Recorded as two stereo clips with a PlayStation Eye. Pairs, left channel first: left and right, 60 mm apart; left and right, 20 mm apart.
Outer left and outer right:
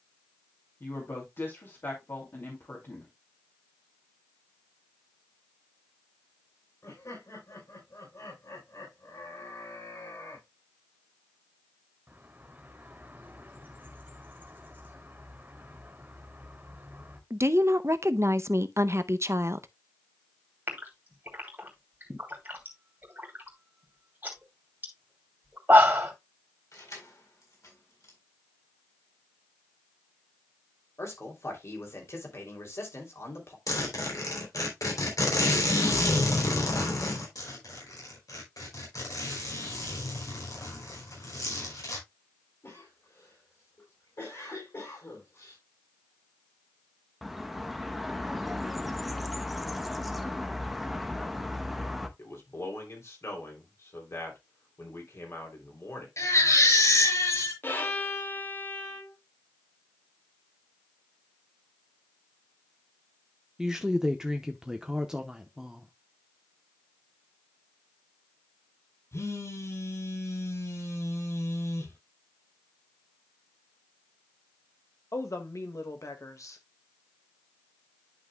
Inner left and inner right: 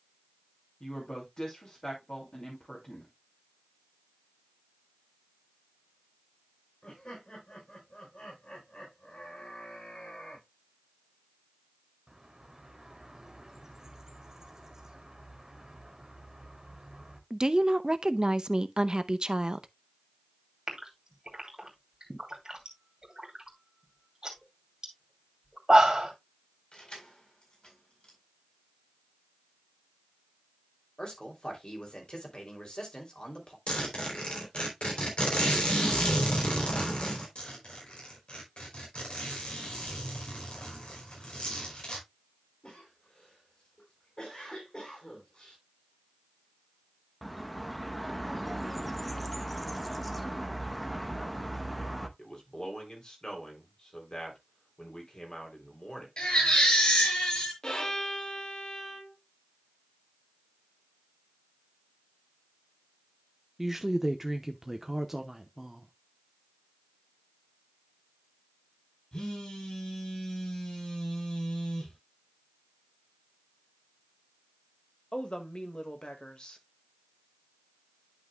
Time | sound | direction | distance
0.8 | a woman speaking | 50° left (ahead or behind) | 2.5 m
6.8 | laughter | 55° left (ahead or behind) | 5.5 m
12.1 | a bird | 30° right (ahead or behind) | 1.5 m
17.3 | a woman speaking | 50° right (ahead or behind) | 0.6 m
20.7 | a gasp | 35° right (ahead or behind) | 2.5 m
26.7 | keys jangling | 60° left (ahead or behind) | 4 m
31.0 | a man speaking | 50° left (ahead or behind) | 3 m
33.7 | a zipper | 70° left (ahead or behind) | 3 m
37.4 | a zipper | 80° left | 5 m
42.6 | a cough | 50° left (ahead or behind) | 4.5 m
47.2 | a bird | centre (ahead or behind) | 0.9 m
52.2 | a man speaking | 50° left (ahead or behind) | 3 m
56.2 | a baby crying | 55° left (ahead or behind) | 6 m
57.6 | a violin | 35° left (ahead or behind) | 1.4 m
63.6 | a woman speaking | 10° right (ahead or behind) | 0.8 m
69.1 | a phone buzzing | 50° left (ahead or behind) | 5.5 m
75.1 | a woman speaking | 60° left (ahead or behind) | 1.6 m